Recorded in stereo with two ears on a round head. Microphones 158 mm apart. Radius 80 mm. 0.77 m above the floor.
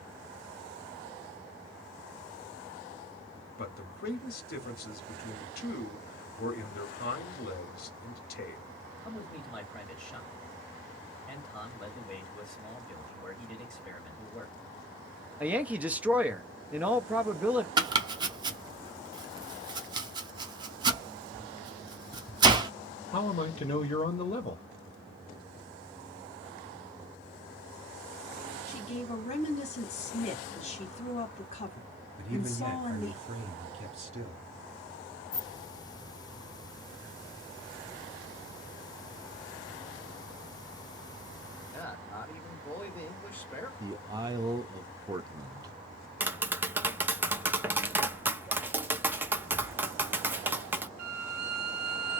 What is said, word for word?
But the greatest differences between the two were in their hind legs and tail. Come with me to my private shop. And Tom led the way to a small building where he did experimental work. A Yankee destroyer, in all probability. How am I to know you're on the level? She gave a reminiscent sniff as she threw up the cover. But even yet, our refrain kept still. Yeah, not even bully the English sparrow. The Isle of Portland.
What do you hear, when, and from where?
3.6 s a man speaking: 55° left (ahead or behind), 1.3 m
9.0 s a man speaking: 10° left (ahead or behind), 1.5 m
15.4 s a woman speaking: 10° right (ahead or behind), 0.6 m
17.8 s chopping: 25° right (ahead or behind), 0.6 m
23.1 s a man speaking: 30° left (ahead or behind), 0.7 m
28.7 s a woman speaking: 35° left (ahead or behind), 1.6 m
32.2 s a man speaking: 40° right (ahead or behind), 1.6 m
35.3 s a hiss: 20° left (ahead or behind), 0.9 m
41.7 s a man speaking: 10° left (ahead or behind), 1.4 m
43.8 s a man speaking: 20° right (ahead or behind), 0.5 m
46.2 s tapping: 10° right (ahead or behind), 0.6 m
51.0 s a violin: 60° right (ahead or behind), 1.9 m